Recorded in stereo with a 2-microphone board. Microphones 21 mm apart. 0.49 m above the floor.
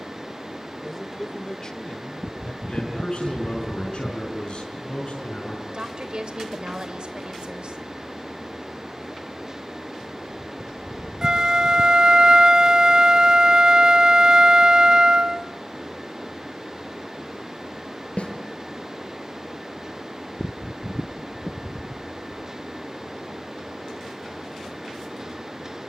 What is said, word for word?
And personal love for each other was most important. Doctor gives me banalities for answers.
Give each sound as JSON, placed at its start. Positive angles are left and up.
{"t": 0.8, "sound": "a man speaking", "side_deg": 5, "distance_m": 1.3}
{"t": 2.7, "sound": "a man speaking", "side_deg": 50, "distance_m": 6.5}
{"t": 5.7, "sound": "a woman speaking", "side_deg": -50, "distance_m": 2.5}
{"t": 11.2, "sound": "a flute", "side_deg": -35, "distance_m": 0.6}
{"t": 18.2, "sound": "a snare drum", "side_deg": 85, "distance_m": 4.5}